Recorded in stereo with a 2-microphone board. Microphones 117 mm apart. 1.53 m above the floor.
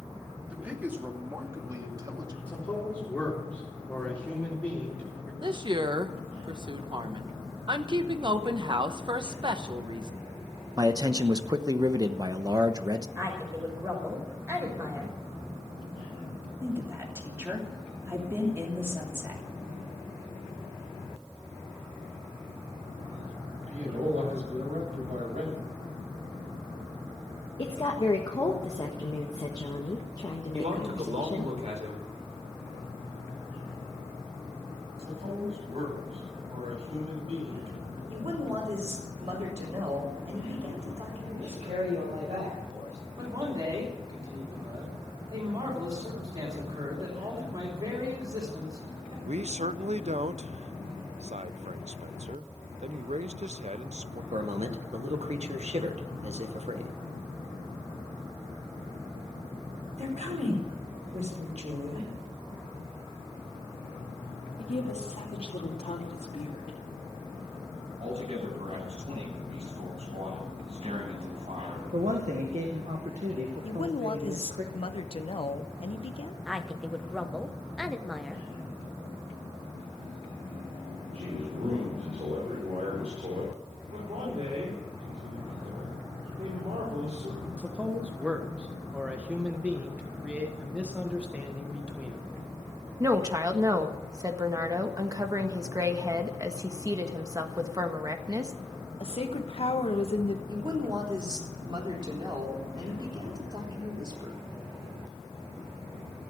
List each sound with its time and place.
0.5 s a man speaking: 15° right (ahead or behind), 2.5 m; by 2.4 s 35° right (ahead or behind), 2 m
2.5 s a man speaking: 10° left (ahead or behind), 3.5 m
5.4 s a woman speaking: 45° right (ahead or behind), 1.0 m
10.8 s a man speaking: 35° right (ahead or behind), 0.9 m
13.2 s a woman speaking: 25° right (ahead or behind), 5 m
16.6 s a woman speaking: 20° right (ahead or behind), 3 m
23.6 s a man speaking: 80° right, 9 m
27.6 s a woman speaking: 35° left (ahead or behind), 1.4 m
30.5 s a man speaking: 70° right (ahead or behind), 4.5 m
35.0 s a man speaking: 60° right (ahead or behind), 10 m
38.1 s a woman speaking: 60° right (ahead or behind), 4.5 m
41.4 s a man speaking: 85° right, 8 m
43.2 s a man speaking: 50° right (ahead or behind), 4.5 m
49.2 s a man speaking: 75° right (ahead or behind), 0.6 m
54.3 s a man speaking: 70° right (ahead or behind), 1.6 m
60.0 s a woman speaking: 80° right, 5.5 m
64.6 s a woman speaking: 80° left, 2.5 m
68.0 s a man speaking: 60° right (ahead or behind), 9 m
71.9 s a man speaking: 75° right (ahead or behind), 1.6 m
73.6 s a woman speaking: 55° left (ahead or behind), 0.8 m
76.5 s a woman speaking: centre (ahead or behind), 1.2 m
81.1 s a man speaking: 80° right, 5 m
83.9 s a man speaking: 70° right (ahead or behind), 6 m
87.6 s a man speaking: 10° right (ahead or behind), 1.4 m
93.0 s a woman speaking: 30° right (ahead or behind), 1.5 m
99.0 s a woman speaking: 55° left (ahead or behind), 1.5 m
100.5 s a woman speaking: 40° right (ahead or behind), 3.5 m